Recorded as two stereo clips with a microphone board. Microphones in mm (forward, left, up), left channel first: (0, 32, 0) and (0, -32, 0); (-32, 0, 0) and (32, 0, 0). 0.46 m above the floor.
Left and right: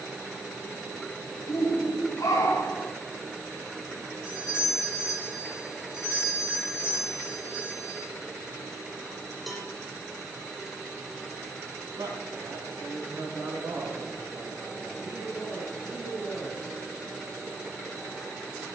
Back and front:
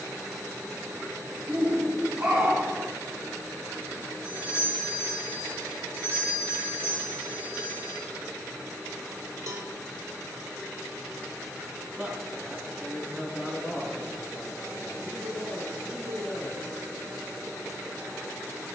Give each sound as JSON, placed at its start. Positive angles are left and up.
{"t": 1.5, "sound": "a shout", "azimuth_deg": 50, "distance_m": 3.5}
{"t": 4.2, "sound": "a doorbell", "azimuth_deg": 40, "distance_m": 6.5}
{"t": 9.5, "sound": "a cowbell", "azimuth_deg": 0, "distance_m": 2.0}
{"t": 12.0, "sound": "a man speaking", "azimuth_deg": -65, "distance_m": 6.0}
{"t": 15.0, "sound": "a man speaking", "azimuth_deg": -30, "distance_m": 5.5}